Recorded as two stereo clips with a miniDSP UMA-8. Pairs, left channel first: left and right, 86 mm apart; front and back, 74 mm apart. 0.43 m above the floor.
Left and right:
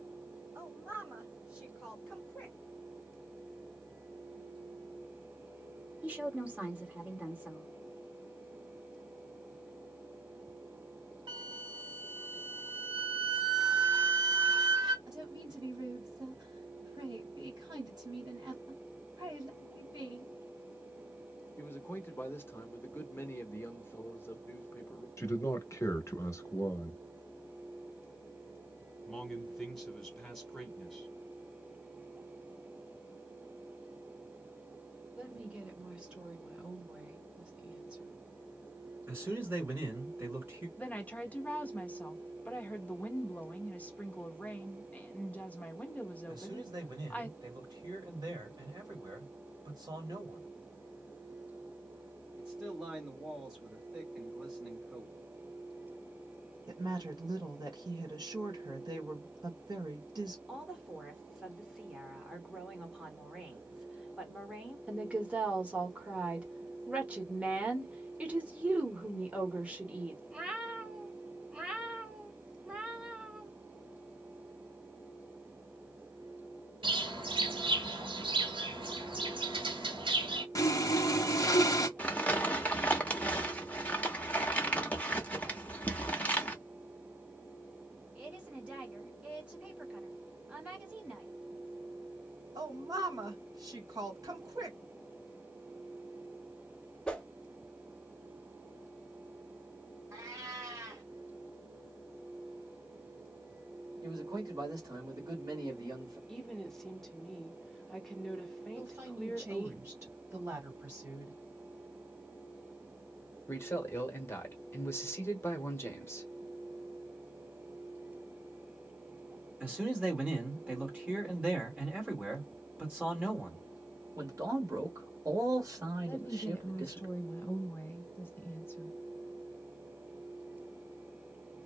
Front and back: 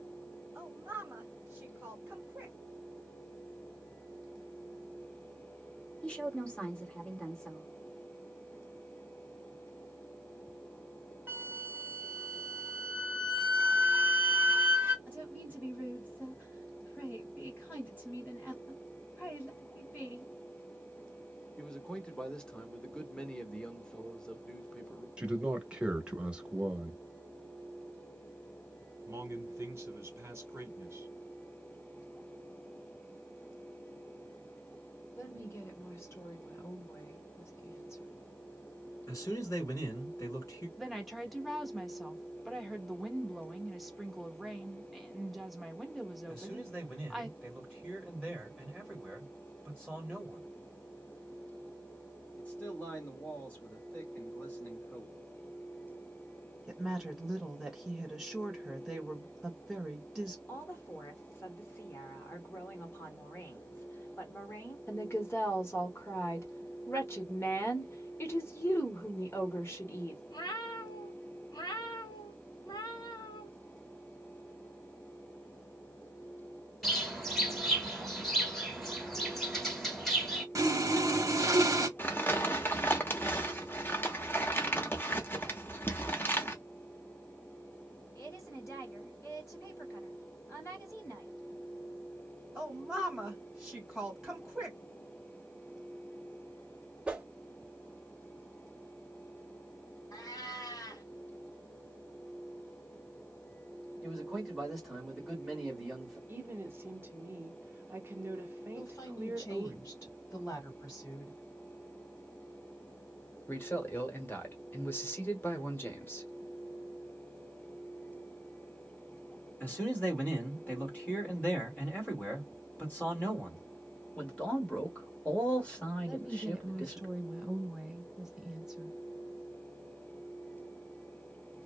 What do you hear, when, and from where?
0.6 s a woman speaking: 120° right, 1.5 m; by 2.5 s 140° left, 1.4 m
6.0 s a woman speaking: 45° right, 1.3 m
11.3 s a flute: 115° right, 1.0 m
15.1 s a woman speaking: 60° right, 1.7 m
21.6 s a man speaking: 65° left, 0.8 m
25.2 s a man speaking: 115° left, 0.9 m
29.1 s a man speaking: 170° left, 1.5 m
35.2 s a woman speaking: 15° right, 1.2 m
39.1 s a man speaking: 30° right, 1.9 m
40.8 s a woman speaking: 90° left, 0.8 m
46.3 s a man speaking: 80° right, 1.8 m
52.4 s a man speaking: 20° right, 1.0 m
56.7 s a woman speaking: 95° right, 2.0 m
60.5 s a woman speaking: 10° right, 1.1 m
64.9 s a woman speaking: 20° right, 1.1 m
70.3 s a cat meowing: 15° right, 0.9 m
76.8 s a bird: 85° right, 1.2 m
80.5 s sawing: 140° left, 0.5 m
82.0 s crumpling: 30° left, 0.7 m
88.2 s a woman speaking: 15° right, 1.8 m
92.5 s a woman speaking: 95° right, 1.6 m
97.1 s a whoosh: 145° left, 0.6 m
100.1 s a cat meowing: 40° right, 1.4 m
104.0 s a man speaking: 95° right, 1.8 m
106.3 s a woman speaking: 170° left, 0.8 m
108.8 s a woman speaking: 40° right, 1.9 m
113.5 s a man speaking: 45° left, 1.1 m
119.6 s a man speaking: 35° right, 1.5 m
124.2 s a man speaking: 65° right, 1.4 m
126.1 s a woman speaking: 105° left, 0.9 m